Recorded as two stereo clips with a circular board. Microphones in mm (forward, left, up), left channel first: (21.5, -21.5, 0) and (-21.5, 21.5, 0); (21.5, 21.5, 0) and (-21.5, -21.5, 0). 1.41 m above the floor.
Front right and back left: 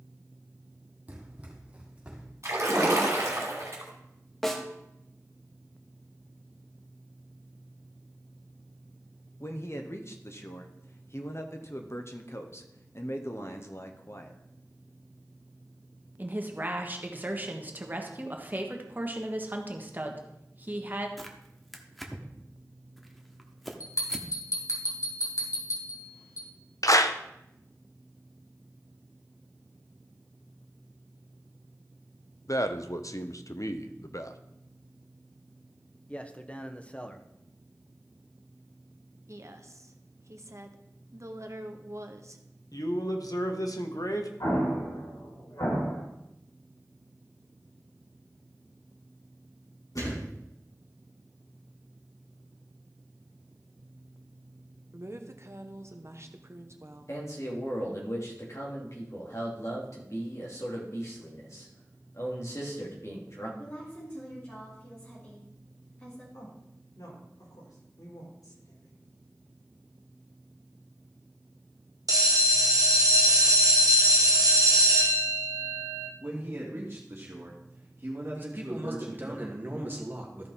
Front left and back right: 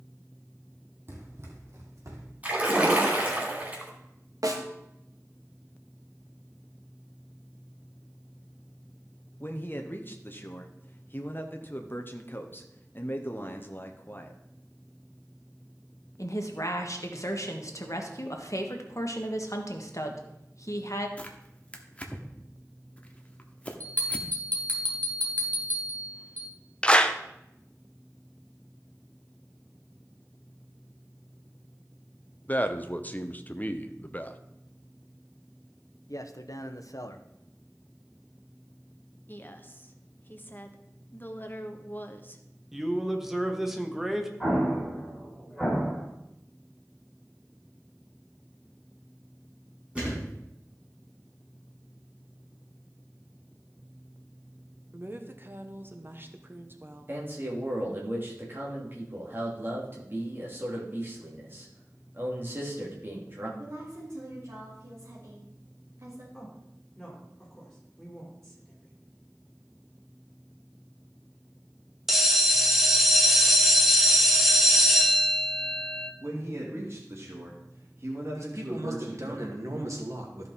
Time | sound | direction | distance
1.1 | running footsteps | 170° right | 2 m
2.4 | a splash | 165° left | 2.5 m
4.4 | a snare drum | 130° right | 1.2 m
9.4 | a man speaking | 5° right | 0.8 m
16.2 | a woman speaking | 75° left | 1.3 m
21.2 | tearing paper | 40° left | 0.9 m
23.8 | a bell | 20° right | 3 m
26.8 | a clap | 25° right | 0.6 m
32.5 | a man speaking | 15° right | 0.7 m
36.1 | a man speaking | 25° left | 0.8 m
39.3 | a woman speaking | 100° left | 1.0 m
42.7 | a man speaking | 50° right | 1.2 m
44.4 | an explosion | 50° right | 4 m
50.0 | a thud | 65° right | 5.5 m
54.9 | a woman speaking | 175° left | 1.0 m
57.1 | a man speaking | 80° right | 2.5 m
63.6 | a woman speaking | 95° right | 2.5 m
66.3 | a woman speaking | 45° right | 4 m
72.1 | a bell | 140° left | 1.2 m
76.2 | a man speaking | straight behind | 2 m
78.3 | a man speaking | 165° right | 2 m